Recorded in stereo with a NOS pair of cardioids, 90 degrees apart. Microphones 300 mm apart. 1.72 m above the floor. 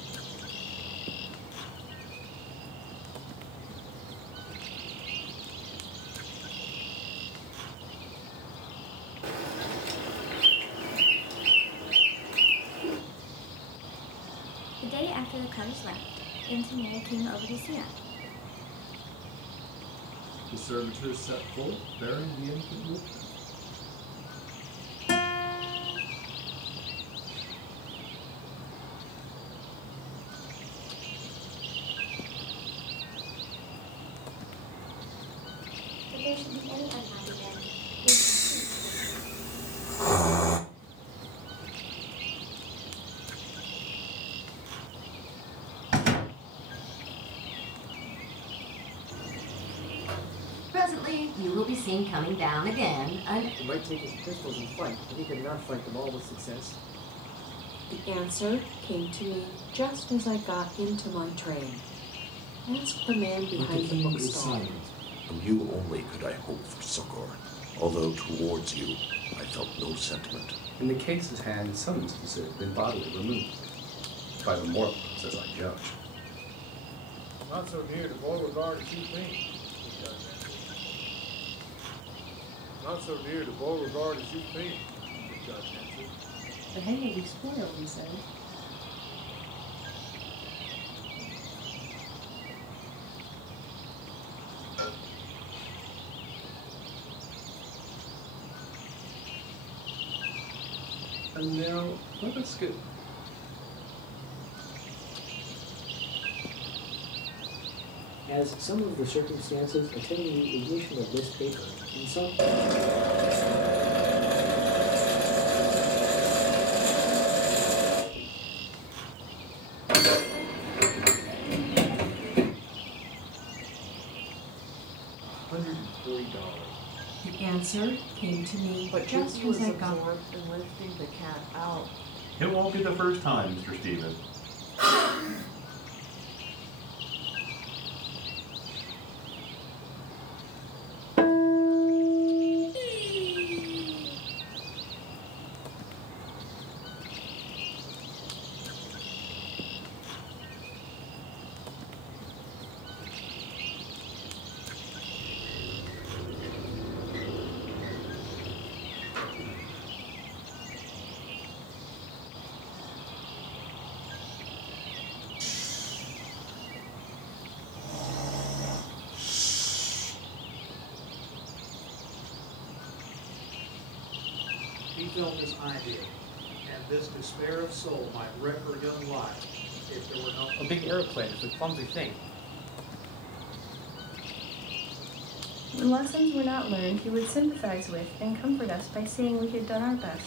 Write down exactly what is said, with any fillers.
The day after the Cubs left, Aunt Mary came over to see us. The servitors set forth, bearing the infant with them. But there should be any unhappy then. You will be seen coming down again. And he might take his pistols and fight, but he could not fight them all with success. The answer came to me just as I got into my train. Ask the man behind the, the bookstall. From you only could I hope for succor, although towards you I felt no sentiment. In the case's hand, some instances have been bodily removed. By the mortals, as I judge. Not so near to Beauregard as you think. Not so dear to Beauregard as you think, the judge answered. The hanging will be spoiled, he said. And now, let us get... As some of the circumstances attending the ignition of this paper, and some... one hundred forty dollars. The answer came to me but just as I got... in lifting the cat out. It won't be the first time, Mister Stevens. He felt as I did, and this despair of soul might wreck her young life if there were no... A big airplane is a clumsy thing. When lessons were not learned, he would sympathize with and comfort us by saying we had done our best.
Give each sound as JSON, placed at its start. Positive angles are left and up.
{"t": 9.2, "sound": "a bird", "azimuth_deg": -60, "distance_m": 1.0}
{"t": 14.8, "sound": "a woman speaking", "azimuth_deg": 45, "distance_m": 0.5}
{"t": 20.5, "sound": "a man speaking", "azimuth_deg": -50, "distance_m": 1.4}
{"t": 25.1, "sound": "a guitar", "azimuth_deg": 50, "distance_m": 0.6}
{"t": 36.1, "sound": "a woman speaking", "azimuth_deg": -60, "distance_m": 1.3}
{"t": 38.1, "sound": "snoring", "azimuth_deg": 10, "distance_m": 0.5}
{"t": 45.9, "sound": "a door slam", "azimuth_deg": -55, "distance_m": 1.5}
{"t": 49.1, "sound": "a buzzer", "azimuth_deg": -50, "distance_m": 1.2}
{"t": 50.7, "sound": "a woman speaking", "azimuth_deg": -50, "distance_m": 1.5}
{"t": 53.6, "sound": "a man speaking", "azimuth_deg": 10, "distance_m": 0.6}
{"t": 57.9, "sound": "a woman speaking", "azimuth_deg": 15, "distance_m": 0.6}
{"t": 63.5, "sound": "a woman speaking", "azimuth_deg": -55, "distance_m": 1.5}
{"t": 65.3, "sound": "a man speaking", "azimuth_deg": 0, "distance_m": 0.6}
{"t": 70.8, "sound": "a man speaking", "azimuth_deg": -35, "distance_m": 0.9}
{"t": 77.5, "sound": "a man speaking", "azimuth_deg": -15, "distance_m": 0.7}
{"t": 82.8, "sound": "a man speaking", "azimuth_deg": -10, "distance_m": 0.6}
{"t": 86.7, "sound": "a woman speaking", "azimuth_deg": -40, "distance_m": 1.0}
{"t": 94.8, "sound": "a cowbell", "azimuth_deg": -40, "distance_m": 1.1}
{"t": 101.3, "sound": "a woman speaking", "azimuth_deg": -35, "distance_m": 1.0}
{"t": 108.3, "sound": "a man speaking", "azimuth_deg": 35, "distance_m": 0.6}
{"t": 112.4, "sound": "a drill", "azimuth_deg": -60, "distance_m": 1.3}
{"t": 118.1, "sound": "knocking", "azimuth_deg": -60, "distance_m": 1.0}
{"t": 119.9, "sound": "a bell", "azimuth_deg": -35, "distance_m": 0.9}
{"t": 125.3, "sound": "a man speaking", "azimuth_deg": -40, "distance_m": 0.8}
{"t": 127.2, "sound": "a woman speaking", "azimuth_deg": -60, "distance_m": 1.4}
{"t": 128.9, "sound": "a woman speaking", "azimuth_deg": -50, "distance_m": 0.5}
{"t": 132.4, "sound": "a man speaking", "azimuth_deg": -55, "distance_m": 1.4}
{"t": 134.8, "sound": "a gasp", "azimuth_deg": -65, "distance_m": 1.3}
{"t": 141.2, "sound": "a guitar", "azimuth_deg": -25, "distance_m": 0.6}
{"t": 142.8, "sound": "singing", "azimuth_deg": 35, "distance_m": 0.8}
{"t": 155.0, "sound": "a sliding door", "azimuth_deg": -55, "distance_m": 1.1}
{"t": 165.4, "sound": "snoring", "azimuth_deg": -65, "distance_m": 1.3}
{"t": 175.0, "sound": "a man speaking", "azimuth_deg": -60, "distance_m": 1.1}
{"t": 180.6, "sound": "a man speaking", "azimuth_deg": 5, "distance_m": 0.8}
{"t": 185.7, "sound": "a woman speaking", "azimuth_deg": -5, "distance_m": 0.7}